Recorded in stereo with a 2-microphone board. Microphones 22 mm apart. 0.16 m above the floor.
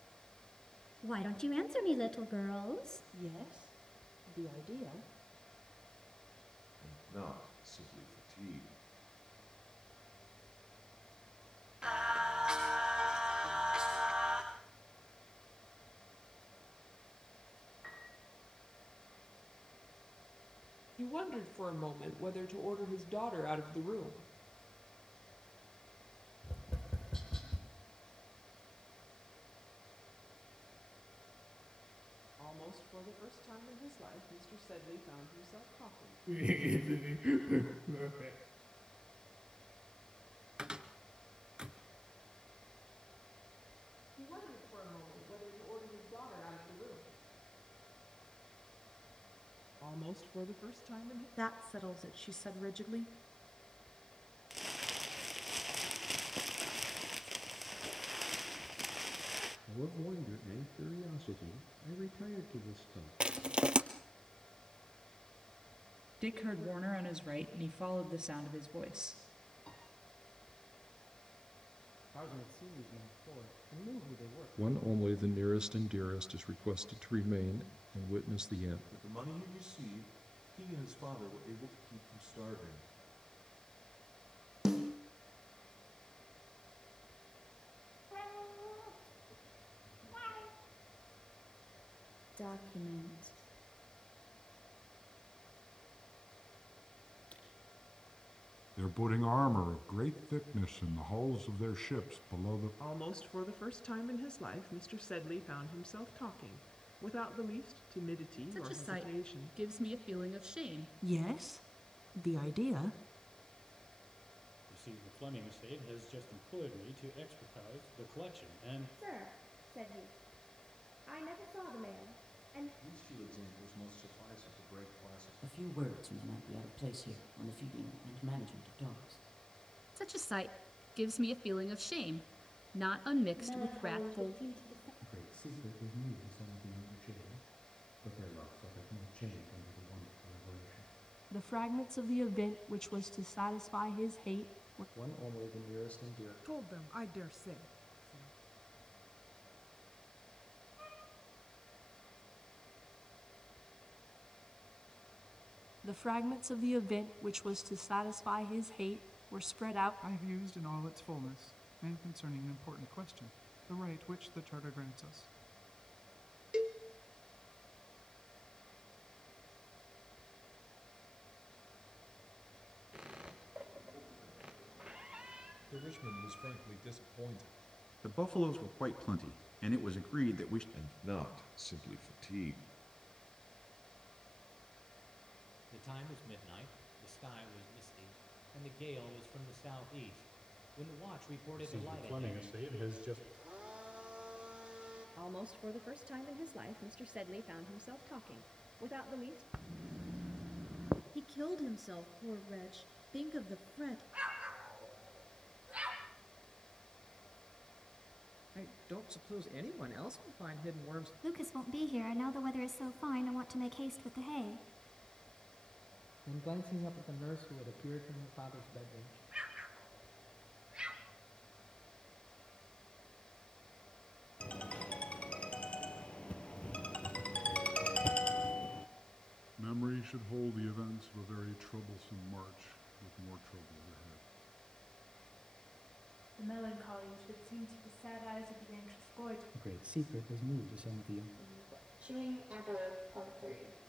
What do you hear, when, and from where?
1.0 s a woman speaking: 30° left (ahead or behind), 2 m
3.1 s a woman speaking: 65° right (ahead or behind), 5.5 m
6.8 s a man speaking: 10° left (ahead or behind), 7.5 m
11.8 s singing: 35° right (ahead or behind), 7.5 m
17.8 s a piano: 5° left (ahead or behind), 9 m
21.0 s a woman speaking: 40° left (ahead or behind), 3.5 m
26.4 s tapping: 25° left (ahead or behind), 4.5 m
32.4 s a woman speaking: 15° left (ahead or behind), 6 m
36.3 s laughter: 50° right (ahead or behind), 3 m
40.6 s a cupboard door: 40° right (ahead or behind), 1.8 m
44.2 s a woman speaking: 75° left (ahead or behind), 8.5 m
49.8 s a woman speaking: 5° left (ahead or behind), 1.9 m
51.4 s a woman speaking: 25° left (ahead or behind), 2.5 m
54.5 s crumpling: 5° right (ahead or behind), 0.9 m
59.7 s a man speaking: centre (ahead or behind), 2.5 m
63.2 s crushing: 50° right (ahead or behind), 1.3 m
66.2 s a woman speaking: 40° right (ahead or behind), 3 m
69.7 s a piano: 60° left (ahead or behind), 6 m
72.1 s a man speaking: 70° left (ahead or behind), 4 m
74.6 s a man speaking: 40° right (ahead or behind), 1.9 m
78.9 s a man speaking: 35° right (ahead or behind), 7 m
84.7 s a snare drum: 20° right (ahead or behind), 3.5 m
88.1 s a cat meowing: 70° left (ahead or behind), 6 m
92.4 s a woman speaking: 80° left, 6.5 m
97.3 s a camera shutter: 75° left (ahead or behind), 6.5 m
98.8 s a man speaking: 20° left (ahead or behind), 1.3 m
102.8 s a woman speaking: 45° left (ahead or behind), 2 m
108.5 s a woman speaking: 35° right (ahead or behind), 2 m
111.0 s a woman speaking: 10° right (ahead or behind), 1.4 m
114.7 s a man speaking: 5° right (ahead or behind), 4.5 m
119.0 s a woman speaking: 25° right (ahead or behind), 3 m
122.8 s a man speaking: 60° left (ahead or behind), 9 m
125.4 s a man speaking: centre (ahead or behind), 6 m
130.0 s a woman speaking: 10° right (ahead or behind), 1.3 m
133.4 s a woman speaking: 55° left (ahead or behind), 4.5 m
135.0 s a man speaking: 65° left (ahead or behind), 8.5 m
141.3 s a woman speaking: 25° left (ahead or behind), 1.1 m
144.9 s a man speaking: 80° left, 5.5 m
146.4 s a woman speaking: 20° right (ahead or behind), 1.2 m
150.8 s a violin: 5° right (ahead or behind), 10 m
155.8 s a woman speaking: 25° right (ahead or behind), 1.3 m
160.0 s a man speaking: 20° right (ahead or behind), 1.0 m
166.5 s a cowbell: 50° right (ahead or behind), 2 m
172.9 s a squeak: 45° right (ahead or behind), 3 m
175.7 s a man speaking: 25° right (ahead or behind), 3 m
178.0 s a man speaking: 40° left (ahead or behind), 1.8 m
180.7 s a man speaking: 10° left (ahead or behind), 2.5 m
185.7 s a man speaking: 20° left (ahead or behind), 4.5 m
191.6 s a man speaking: 65° right (ahead or behind), 7.5 m
193.3 s a blender: 70° right (ahead or behind), 7 m
195.2 s a woman speaking: 65° right (ahead or behind), 2.5 m
199.5 s writing: 60° right (ahead or behind), 0.5 m
201.2 s a woman speaking: 5° right (ahead or behind), 2.5 m
204.1 s an explosion: 70° right (ahead or behind), 3.5 m
208.6 s a man speaking: 40° right (ahead or behind), 2.5 m
211.2 s a woman speaking: 5° left (ahead or behind), 1.5 m
216.3 s a man speaking: 75° left (ahead or behind), 4 m
219.3 s an explosion: 50° right (ahead or behind), 2.5 m
224.4 s a ringtone: 70° left (ahead or behind), 2 m
229.6 s a man speaking: 25° right (ahead or behind), 1.6 m
236.4 s a woman speaking: 30° left (ahead or behind), 9 m
239.5 s a man speaking: 70° right (ahead or behind), 4 m
241.4 s chewing: 75° right (ahead or behind), 5 m